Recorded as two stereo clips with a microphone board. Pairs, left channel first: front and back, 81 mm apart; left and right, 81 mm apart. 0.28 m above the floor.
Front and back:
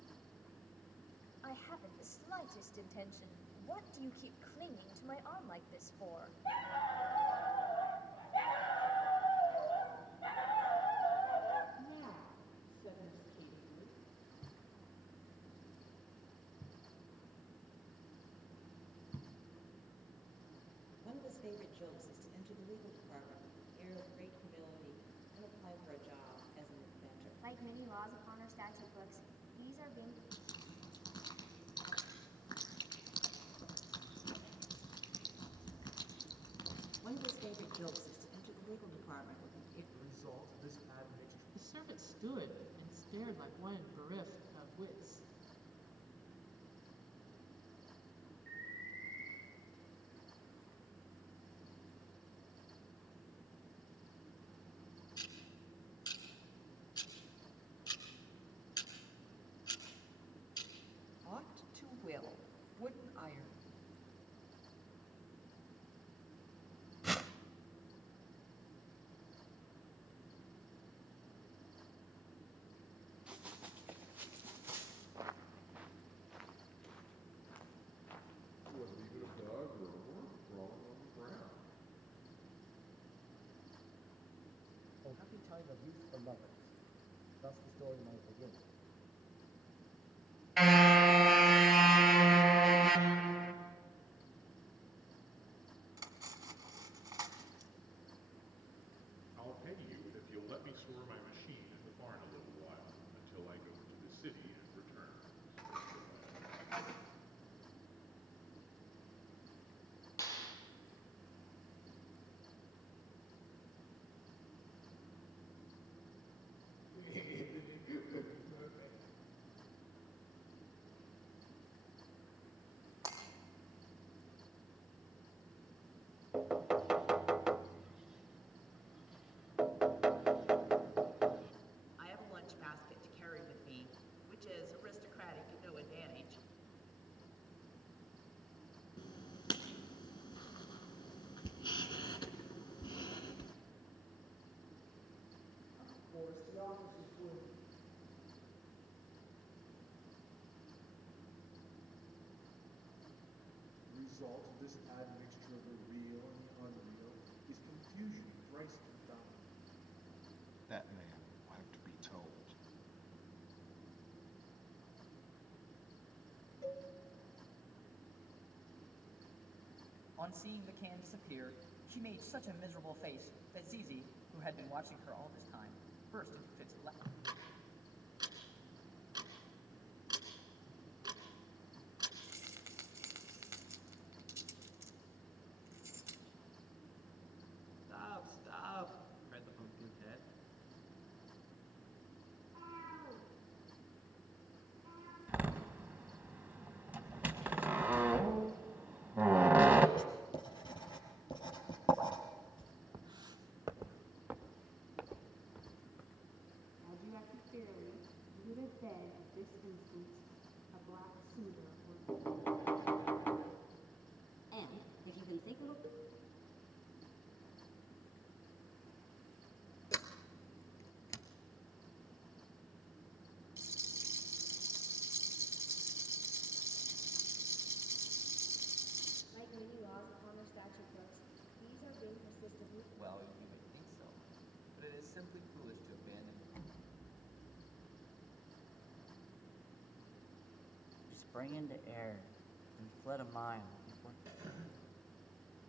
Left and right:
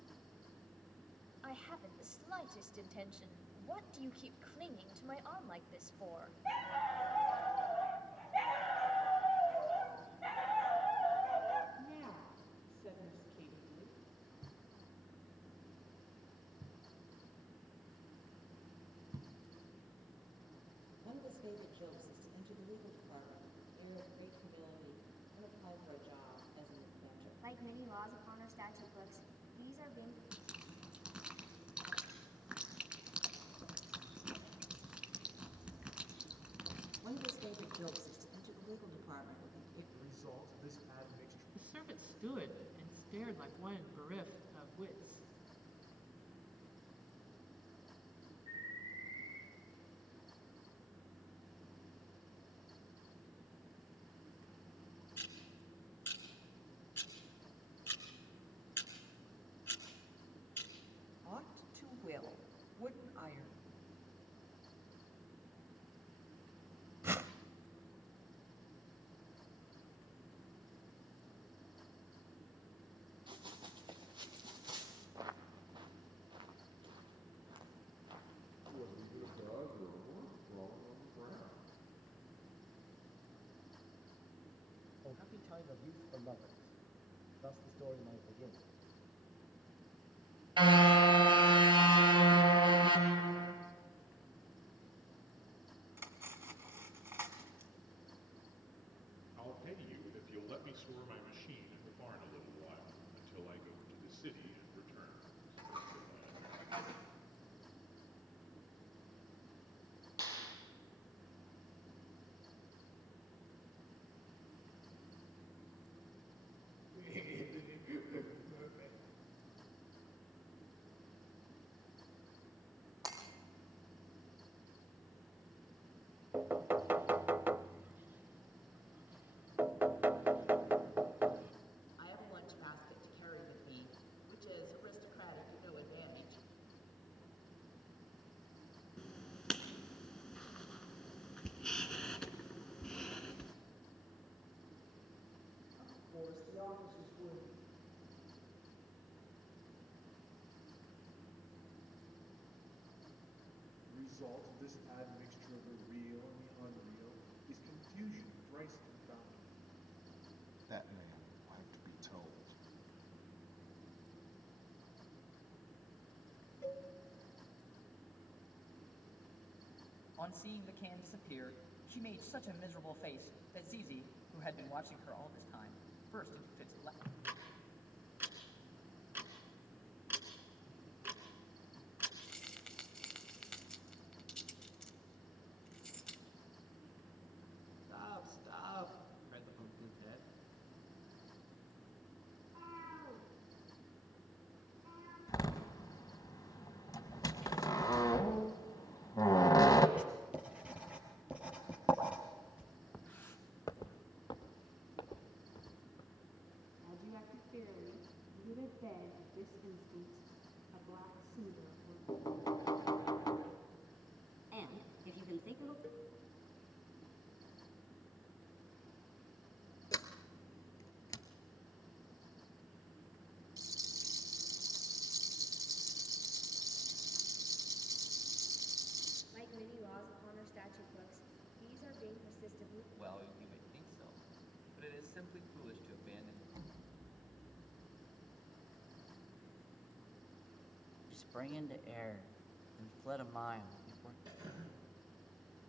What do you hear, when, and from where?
1.4 s a woman speaking: 20° right, 1.1 m
6.5 s a dog barking: straight ahead, 1.7 m
11.8 s a woman speaking: 25° right, 6 m
14.4 s a thud: 55° right, 1.1 m
21.0 s a woman speaking: 90° right, 6 m
27.4 s a woman speaking: 130° right, 2.0 m
30.3 s dripping: 15° right, 2.0 m
37.0 s a woman speaking: 60° right, 3.5 m
39.9 s a man speaking: 130° right, 4 m
41.5 s a woman speaking: 160° right, 2.5 m
48.5 s an alarm: 75° right, 10 m
55.2 s ticking: 30° left, 2.5 m
61.2 s a woman speaking: 125° right, 1.5 m
67.0 s a whoosh: 90° right, 0.7 m
73.3 s running footsteps: 100° right, 2.5 m; by 75.0 s 120° right, 4 m
75.2 s footsteps: 130° right, 1.7 m; by 79.6 s 60° right, 5.5 m
78.6 s a man speaking: 85° right, 4 m
85.0 s a man speaking: 155° right, 1.1 m
90.6 s a car horn: 90° right, 3 m
96.0 s cutlery clinking: 145° right, 1.6 m
99.4 s a man speaking: 120° right, 5 m
105.6 s a dropped coin: 80° right, 5 m
110.2 s a clap: 50° right, 6 m
117.0 s laughter: 35° right, 6 m
123.0 s breaking glass: 130° right, 4 m
126.3 s knocking: 105° right, 0.6 m
132.0 s a woman speaking: 85° left, 3.5 m
139.0 s writing: 10° left, 1.7 m
145.8 s a woman speaking: 60° right, 9 m
153.9 s a man speaking: 135° right, 5 m
160.7 s a man speaking: 105° right, 1.4 m
166.6 s a cowbell: 35° left, 1.5 m
170.2 s a man speaking: 140° left, 1.8 m
177.0 s ticking: 150° right, 2.5 m
182.2 s keys jangling: 165° left, 1.1 m
187.9 s a man speaking: 110° right, 3 m
192.4 s a cat meowing: 125° right, 9.5 m
195.3 s a door slam: 115° left, 1.6 m
200.0 s writing: 15° right, 3.5 m
202.9 s footsteps: 170° left, 1.5 m; by 206.3 s 80° left, 3.5 m
206.8 s a woman speaking: 125° right, 2.5 m
212.1 s knocking: 65° left, 1.8 m
214.5 s a woman speaking: 30° right, 3 m
215.8 s a cowbell: 170° right, 1.9 m
219.9 s a sliding door: 45° left, 1.0 m
223.6 s a rattle: 125° right, 0.8 m
229.3 s a woman speaking: 5° right, 5 m
233.0 s a man speaking: 160° right, 2 m
236.5 s an explosion: 60° right, 0.9 m
241.1 s a man speaking: 15° left, 1.0 m
244.2 s dripping: 120° right, 10 m